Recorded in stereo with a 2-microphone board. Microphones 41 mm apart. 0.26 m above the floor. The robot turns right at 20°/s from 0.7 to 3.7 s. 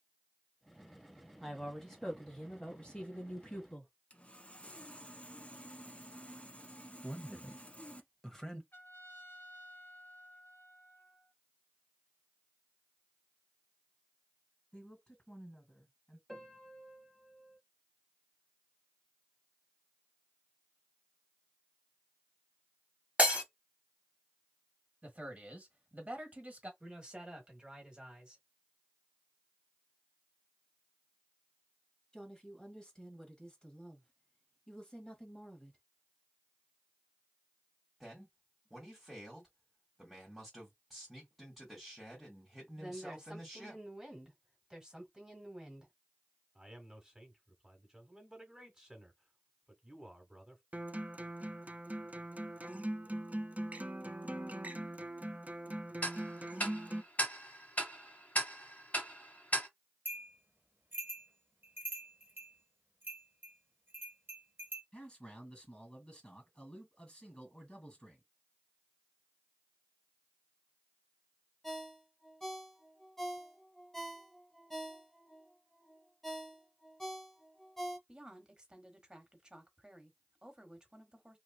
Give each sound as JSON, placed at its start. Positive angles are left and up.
{"t": 1.4, "sound": "a woman speaking", "azimuth_deg": 5, "distance_m": 1.5}
{"t": 4.1, "sound": "sawing", "side_deg": 35, "distance_m": 0.8}
{"t": 7.0, "sound": "a man speaking", "side_deg": 10, "distance_m": 0.9}
{"t": 8.7, "sound": "a trumpet", "side_deg": 65, "distance_m": 1.6}
{"t": 14.7, "sound": "a woman speaking", "side_deg": 30, "distance_m": 2.5}
{"t": 16.3, "sound": "a piano", "side_deg": 5, "distance_m": 1.4}
{"t": 23.2, "sound": "breaking glass", "side_deg": -30, "distance_m": 1.3}
{"t": 25.0, "sound": "a man speaking", "side_deg": -40, "distance_m": 1.3}
{"t": 26.8, "sound": "a man speaking", "side_deg": -25, "distance_m": 1.4}
{"t": 32.1, "sound": "a woman speaking", "side_deg": 20, "distance_m": 1.6}
{"t": 38.0, "sound": "a man speaking", "side_deg": 0, "distance_m": 1.7}
{"t": 42.8, "sound": "a woman speaking", "side_deg": -20, "distance_m": 1.7}
{"t": 46.5, "sound": "a man speaking", "side_deg": -20, "distance_m": 1.1}
{"t": 50.7, "sound": "a guitar", "side_deg": -45, "distance_m": 0.5}
{"t": 56.0, "sound": "ticking", "side_deg": 40, "distance_m": 0.9}
{"t": 60.0, "sound": "a bell", "side_deg": -65, "distance_m": 1.1}
{"t": 64.9, "sound": "a man speaking", "side_deg": 30, "distance_m": 2.0}
{"t": 71.6, "sound": "a ringtone", "side_deg": 5, "distance_m": 0.5}
{"t": 78.1, "sound": "a woman speaking", "side_deg": -25, "distance_m": 1.0}